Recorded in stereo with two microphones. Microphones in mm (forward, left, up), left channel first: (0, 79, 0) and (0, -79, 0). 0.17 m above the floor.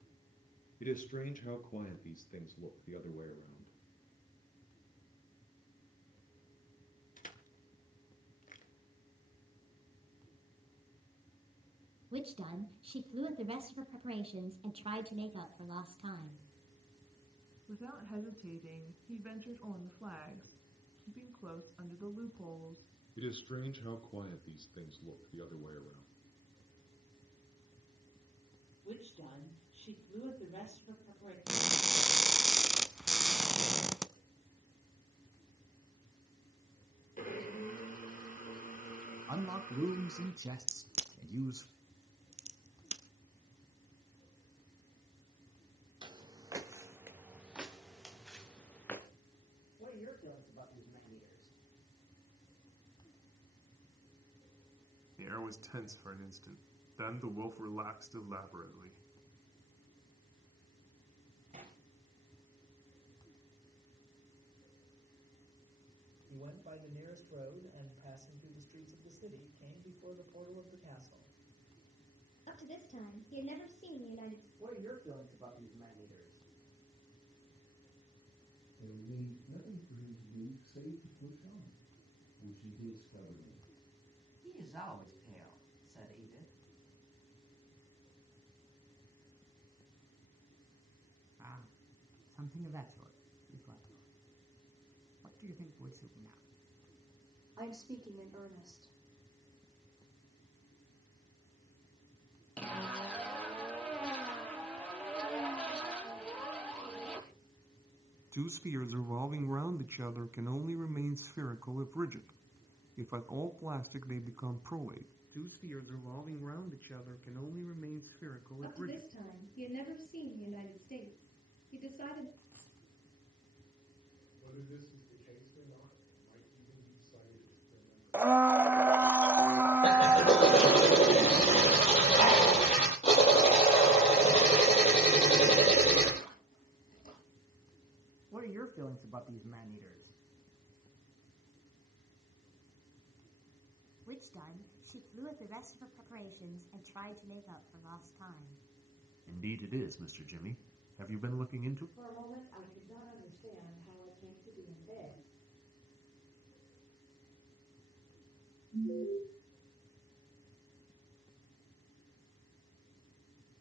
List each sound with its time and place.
0.8 s a man speaking: 60° left (ahead or behind), 2.5 m
7.2 s crushing: 60° left (ahead or behind), 1.1 m
12.1 s a woman speaking: 35° right (ahead or behind), 2.5 m
17.7 s a woman speaking: 10° right (ahead or behind), 2 m
23.2 s a man speaking: 30° left (ahead or behind), 2 m
28.8 s a woman speaking: 45° left (ahead or behind), 6.5 m
31.5 s crushing: centre (ahead or behind), 0.6 m
37.2 s a blender: 60° left (ahead or behind), 6.5 m
39.3 s a man speaking: 20° right (ahead or behind), 1.1 m
40.7 s a crack: 45° right (ahead or behind), 0.8 m
46.0 s footsteps: 30° right (ahead or behind), 1.9 m; by 49.0 s 10° left (ahead or behind), 2.5 m
49.8 s a man speaking: 75° left (ahead or behind), 5.5 m
55.2 s a man speaking: 20° right (ahead or behind), 1.7 m
61.5 s knocking: 50° right (ahead or behind), 6.5 m
66.3 s a man speaking: 50° right (ahead or behind), 6.5 m
72.5 s a woman speaking: 50° left (ahead or behind), 5 m
74.6 s a man speaking: 20° right (ahead or behind), 5.5 m
78.8 s a man speaking: 80° left, 8.5 m
84.4 s a woman speaking: centre (ahead or behind), 9 m
91.4 s a man speaking: 15° right (ahead or behind), 1.5 m
97.6 s a woman speaking: 25° right (ahead or behind), 7.5 m
102.6 s a zipper: 5° left (ahead or behind), 4 m
108.3 s a man speaking: 15° right (ahead or behind), 1.2 m
115.3 s a man speaking: 10° left (ahead or behind), 1.9 m
118.6 s a woman speaking: 65° left (ahead or behind), 4.5 m
122.4 s a dropped coin: 10° left (ahead or behind), 3.5 m
124.4 s a man speaking: 55° left (ahead or behind), 9.5 m
128.1 s a blender: 10° right (ahead or behind), 0.5 m
129.8 s a drill: 40° left (ahead or behind), 8 m
136.2 s keys jangling: 60° left (ahead or behind), 6 m
138.3 s a man speaking: 15° right (ahead or behind), 1.2 m
144.1 s a woman speaking: 20° right (ahead or behind), 1.5 m
149.3 s a man speaking: 15° right (ahead or behind), 1.3 m
152.0 s a woman speaking: 20° left (ahead or behind), 7.5 m
158.7 s an alarm: 70° left (ahead or behind), 7.5 m